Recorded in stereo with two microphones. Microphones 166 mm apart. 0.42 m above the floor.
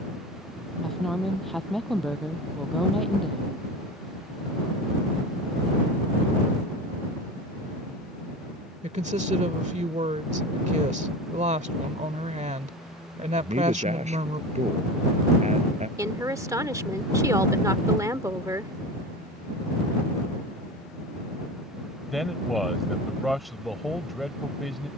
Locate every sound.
0.8 s a woman speaking: centre (ahead or behind)
8.8 s a woman speaking: 45° right (ahead or behind)
13.4 s a man speaking: 45° right (ahead or behind)
16.0 s a woman speaking: 20° right (ahead or behind)
22.1 s a man speaking: centre (ahead or behind)